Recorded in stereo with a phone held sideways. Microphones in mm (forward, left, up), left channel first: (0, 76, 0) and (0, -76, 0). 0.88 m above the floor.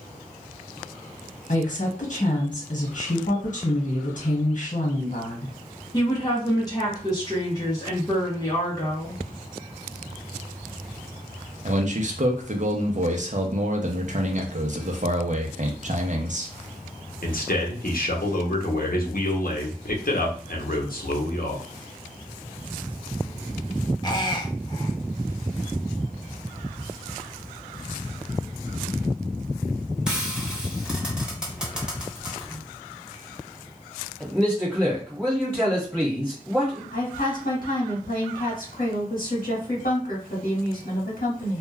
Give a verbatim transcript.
I accept the chance as a cheap opportunity of attaining Schlangenbad. He would have them attack the strangers and burn the Argo. And when she spoke, the golden voice held more than returning echoes of the faraway faint chimings. Instead, he shuffled over to where his wheel lay, picked it up, and rode slowly off. Mister Clerk, will you tell us, please, what... I've passed my time in playing cat's cradle with Sir Geoffrey Bunker for the amusement of the company.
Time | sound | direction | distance
1.5 | a woman speaking | 55° left (ahead or behind) | 1.4 m
5.9 | a woman speaking | 25° left (ahead or behind) | 0.8 m
11.7 | a man speaking | 55° right (ahead or behind) | 0.6 m
17.2 | a man speaking | 70° left (ahead or behind) | 0.8 m
24.0 | a squeak | 30° left (ahead or behind) | 0.6 m
30.1 | frying | 5° right (ahead or behind) | 1.0 m
34.2 | a man speaking | 5° right (ahead or behind) | 1.4 m
36.9 | a woman speaking | 70° left (ahead or behind) | 1.1 m